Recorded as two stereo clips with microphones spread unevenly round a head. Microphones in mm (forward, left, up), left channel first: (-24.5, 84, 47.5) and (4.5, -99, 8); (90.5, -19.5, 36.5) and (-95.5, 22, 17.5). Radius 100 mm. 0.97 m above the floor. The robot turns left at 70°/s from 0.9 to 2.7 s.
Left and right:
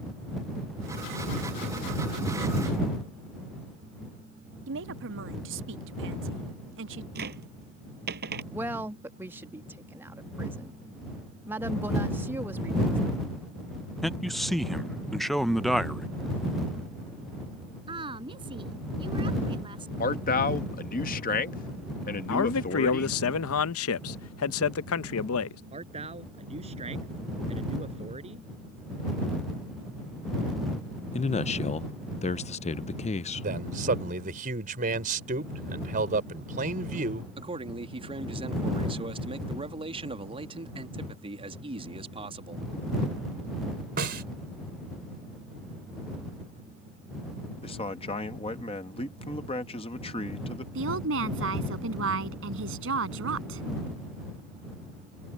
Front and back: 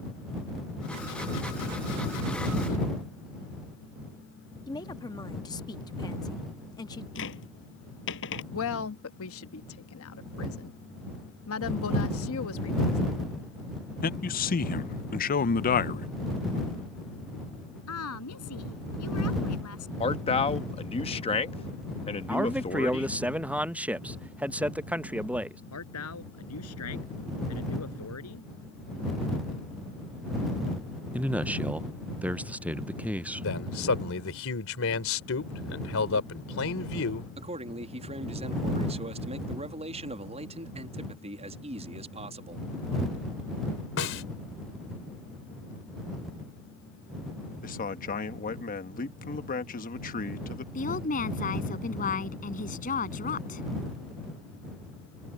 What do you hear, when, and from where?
4.7 s a woman speaking: 85° right
7.2 s a cupboard door: 40° right
8.5 s a woman speaking: 5° right
14.0 s a man speaking: 5° right
17.9 s a woman speaking: 15° right
20.0 s a man speaking: 50° left
22.3 s a man speaking: 85° left
25.7 s a man speaking: 20° right
31.1 s a man speaking: 115° left
33.4 s a man speaking: 30° right
37.4 s a man speaking: 135° right
44.0 s a snare drum: 40° right
47.6 s a man speaking: 35° left
50.8 s a woman speaking: 65° right